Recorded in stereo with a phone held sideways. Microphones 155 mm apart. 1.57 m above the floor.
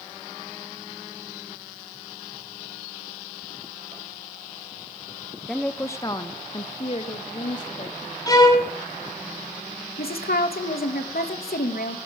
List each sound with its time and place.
5.5 s a woman speaking: centre (ahead or behind), 1.3 m; by 8.2 s 55° left (ahead or behind), 3 m
8.3 s a violin: 25° left (ahead or behind), 3.5 m
10.0 s a woman speaking: 85° left, 2 m